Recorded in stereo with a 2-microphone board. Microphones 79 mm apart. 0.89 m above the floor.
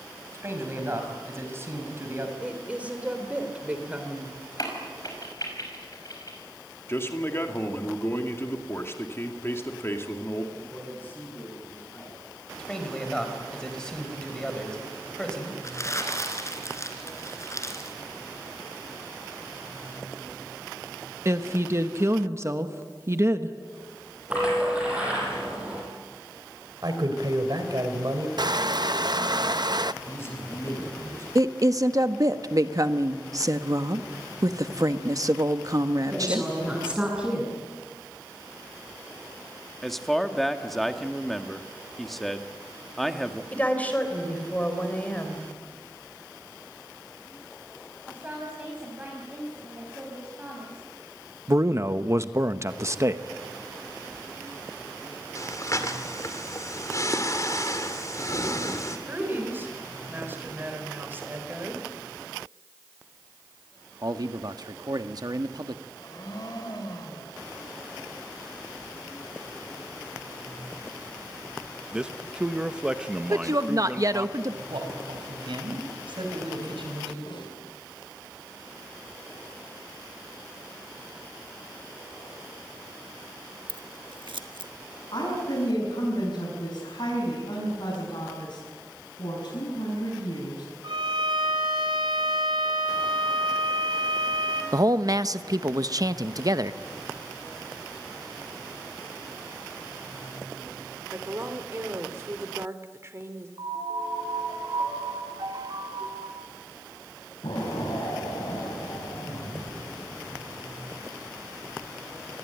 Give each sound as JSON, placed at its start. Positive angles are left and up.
{"t": 0.3, "sound": "a man speaking", "side_deg": -30, "distance_m": 5.0}
{"t": 2.4, "sound": "a woman speaking", "side_deg": -15, "distance_m": 4.0}
{"t": 4.6, "sound": "a crack", "side_deg": 50, "distance_m": 5.5}
{"t": 6.9, "sound": "a man speaking", "side_deg": 30, "distance_m": 2.5}
{"t": 10.6, "sound": "a man speaking", "side_deg": 25, "distance_m": 9.0}
{"t": 12.6, "sound": "a man speaking", "side_deg": 10, "distance_m": 5.0}
{"t": 15.6, "sound": "crumpling", "side_deg": 35, "distance_m": 3.0}
{"t": 21.2, "sound": "a woman speaking", "side_deg": -35, "distance_m": 1.3}
{"t": 24.3, "sound": "a splash", "side_deg": -15, "distance_m": 7.5}
{"t": 26.8, "sound": "a man speaking", "side_deg": -55, "distance_m": 3.5}
{"t": 28.4, "sound": "crushing", "side_deg": -60, "distance_m": 0.5}
{"t": 30.0, "sound": "a man speaking", "side_deg": 30, "distance_m": 9.0}
{"t": 31.4, "sound": "a woman speaking", "side_deg": -45, "distance_m": 1.1}
{"t": 36.1, "sound": "a woman speaking", "side_deg": -10, "distance_m": 8.5}
{"t": 39.8, "sound": "a man speaking", "side_deg": 5, "distance_m": 1.5}
{"t": 43.5, "sound": "a woman speaking", "side_deg": 20, "distance_m": 4.0}
{"t": 48.1, "sound": "a woman speaking", "side_deg": -20, "distance_m": 5.0}
{"t": 51.5, "sound": "a man speaking", "side_deg": -35, "distance_m": 1.0}
{"t": 55.4, "sound": "breathing", "side_deg": 40, "distance_m": 2.0}
{"t": 59.1, "sound": "a woman speaking", "side_deg": -25, "distance_m": 5.0}
{"t": 64.0, "sound": "a man speaking", "side_deg": -50, "distance_m": 1.3}
{"t": 66.0, "sound": "a blender", "side_deg": 55, "distance_m": 4.5}
{"t": 71.9, "sound": "a man speaking", "side_deg": -10, "distance_m": 1.0}
{"t": 73.3, "sound": "a woman speaking", "side_deg": -45, "distance_m": 1.0}
{"t": 74.7, "sound": "a man speaking", "side_deg": -75, "distance_m": 6.0}
{"t": 77.3, "sound": "a snare drum", "side_deg": 80, "distance_m": 4.0}
{"t": 83.7, "sound": "scissors", "side_deg": -75, "distance_m": 1.4}
{"t": 85.1, "sound": "a woman speaking", "side_deg": 60, "distance_m": 7.5}
{"t": 90.8, "sound": "a violin", "side_deg": -75, "distance_m": 2.5}
{"t": 94.7, "sound": "a man speaking", "side_deg": -45, "distance_m": 0.8}
{"t": 101.1, "sound": "a woman speaking", "side_deg": -30, "distance_m": 2.5}
{"t": 103.6, "sound": "a piano", "side_deg": -60, "distance_m": 2.5}
{"t": 107.4, "sound": "an explosion", "side_deg": 75, "distance_m": 5.5}